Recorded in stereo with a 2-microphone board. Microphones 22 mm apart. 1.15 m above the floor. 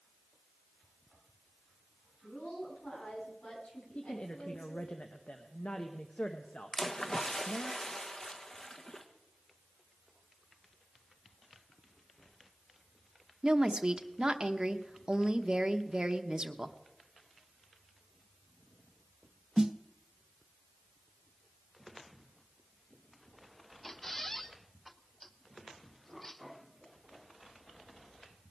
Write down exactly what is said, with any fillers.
Rule applies, but to he can entertain a regiment of them and not even exert himself. Now, no, my sweet, not angry, only very, very miserable.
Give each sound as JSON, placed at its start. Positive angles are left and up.
{"t": 2.2, "sound": "a woman speaking", "side_deg": 80, "distance_m": 9.0}
{"t": 4.0, "sound": "a woman speaking", "side_deg": 60, "distance_m": 1.0}
{"t": 6.7, "sound": "a splash", "side_deg": 30, "distance_m": 1.1}
{"t": 13.4, "sound": "a woman speaking", "side_deg": -40, "distance_m": 0.9}
{"t": 19.6, "sound": "a snare drum", "side_deg": -40, "distance_m": 0.5}
{"t": 23.8, "sound": "a squeak", "side_deg": 20, "distance_m": 0.7}